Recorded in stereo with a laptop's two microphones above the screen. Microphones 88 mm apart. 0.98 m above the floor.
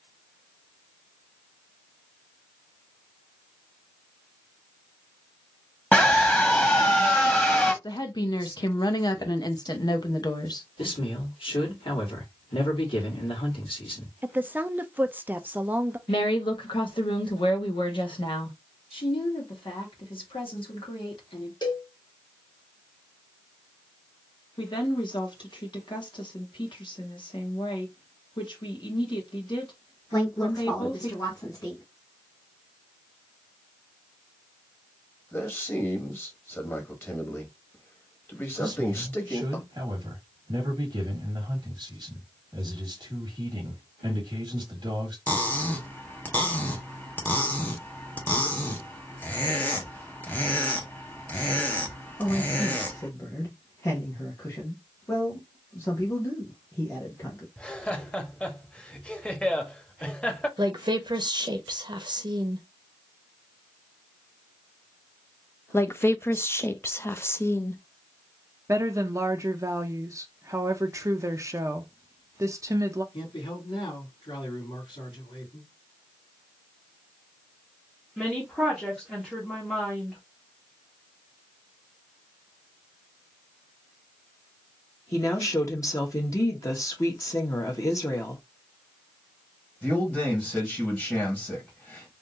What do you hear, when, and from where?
5.9 s a scream: 15° left (ahead or behind), 1.3 m
7.8 s a woman speaking: 50° left (ahead or behind), 0.6 m
10.8 s a man speaking: 85° left, 1.6 m
14.2 s a woman speaking: 20° right (ahead or behind), 0.5 m
16.1 s a woman speaking: 75° left (ahead or behind), 0.9 m
18.9 s a woman speaking: 80° left, 1.4 m
21.6 s a cowbell: 55° left (ahead or behind), 1.4 m
24.6 s a woman speaking: 65° left (ahead or behind), 1.3 m
30.1 s a woman speaking: 45° left (ahead or behind), 1.4 m
35.3 s a man speaking: 25° left (ahead or behind), 1.6 m
38.6 s a man speaking: 55° right (ahead or behind), 1.6 m
45.3 s cutlery clinking: 20° left (ahead or behind), 0.7 m
52.2 s a man speaking: 30° left (ahead or behind), 0.9 m
57.6 s laughter: 15° left (ahead or behind), 1.1 m
60.6 s a woman speaking: 60° right (ahead or behind), 0.9 m
65.7 s a woman speaking: 30° left (ahead or behind), 0.6 m
68.7 s a woman speaking: 35° right (ahead or behind), 0.6 m
73.1 s a man speaking: 70° left (ahead or behind), 1.9 m
78.2 s a woman speaking: 5° left (ahead or behind), 1.1 m
85.1 s a woman speaking: 40° left (ahead or behind), 1.3 m
89.8 s a man speaking: 15° left (ahead or behind), 1.3 m